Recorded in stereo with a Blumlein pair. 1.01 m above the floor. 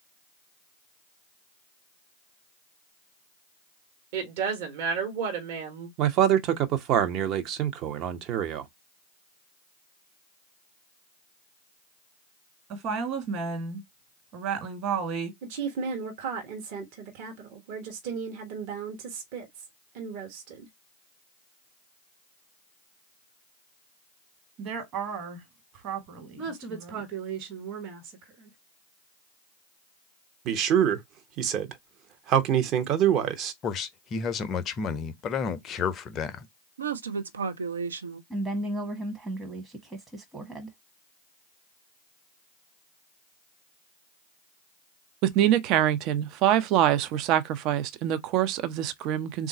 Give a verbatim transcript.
It doesn't matter what a man. My father took up a farm near Lake Simcoe in Ontario. A file of men, a rattling volley. The chief men were caught and sent to the capital, where Justinian had them bound to spits and roasted. There are, properly. Most of its right. population were massacred. Be sure, he said. How can he think otherwise? Of course, he hasn't much money, but I don't care for that. Most of its population. And bending over him tenderly, she kissed his forehead. With Nina Carrington, five lives were sacrificed in the course of this grim conspiracy.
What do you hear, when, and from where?
4.1 s a woman speaking: 50° right, 1.3 m
6.0 s a man speaking: 35° right, 0.8 m
12.7 s a woman speaking: 40° right, 1.6 m
15.4 s a woman speaking: 45° right, 1.1 m
24.6 s a woman speaking: 40° right, 1.6 m
26.4 s a woman speaking: 35° right, 1.5 m
30.4 s a man speaking: 35° right, 0.8 m
33.6 s a man speaking: 30° left, 0.6 m
36.8 s a woman speaking: 70° right, 0.7 m
38.3 s a woman speaking: 10° right, 1.0 m
45.2 s a woman speaking: 40° right, 0.5 m